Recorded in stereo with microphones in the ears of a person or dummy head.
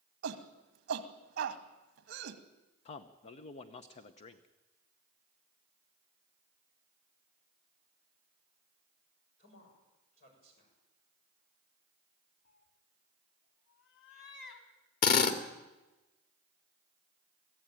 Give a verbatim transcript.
Come, the little one must have a drink. Come on, Charles.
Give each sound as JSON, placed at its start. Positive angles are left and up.
{"t": 0.2, "sound": "a shout", "side_deg": -55, "distance_m": 1.9}
{"t": 2.9, "sound": "a man speaking", "side_deg": 40, "distance_m": 0.9}
{"t": 9.4, "sound": "a man speaking", "side_deg": 45, "distance_m": 7.0}
{"t": 12.4, "sound": "a cat meowing", "side_deg": 65, "distance_m": 3.0}
{"t": 15.0, "sound": "a drill", "side_deg": 50, "distance_m": 2.0}